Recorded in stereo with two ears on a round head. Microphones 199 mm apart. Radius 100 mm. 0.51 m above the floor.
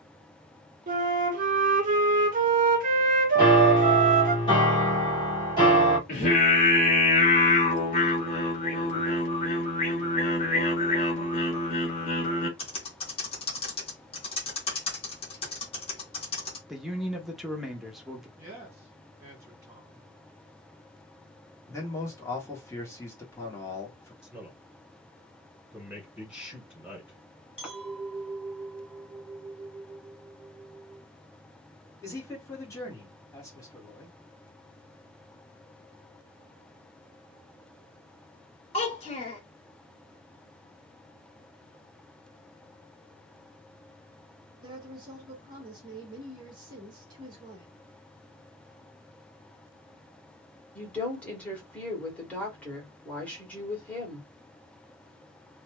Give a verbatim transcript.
The union of the two remainders will... Yes, answered Tom. Then most awful fear seized upon all. Snella, we'll make big shoot tonight. Is he fit for the journey? Asked Mister Lloyd. Enter. They are the result of a promise made many years since to his wife. You don't interfere with the doctor. Why should you with him?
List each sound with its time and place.
0.9 s a flute: 40° right (ahead or behind), 0.8 m
3.4 s a piano: 20° left (ahead or behind), 1.5 m
6.1 s singing: 35° left (ahead or behind), 1.4 m
12.6 s typing on a keyboard: 25° left (ahead or behind), 1.2 m
16.7 s a man speaking: centre (ahead or behind), 0.7 m
18.4 s a man speaking: 15° right (ahead or behind), 1.6 m
21.7 s a man speaking: 10° left (ahead or behind), 1.1 m
24.2 s a man speaking: 5° right (ahead or behind), 1.9 m
27.6 s a clink: 5° right (ahead or behind), 1.6 m
32.0 s a man speaking: 15° left (ahead or behind), 1.7 m
38.7 s a child speaking: 25° left (ahead or behind), 1.0 m
44.6 s a woman speaking: 20° right (ahead or behind), 1.5 m
50.8 s a woman speaking: 5° left (ahead or behind), 1.5 m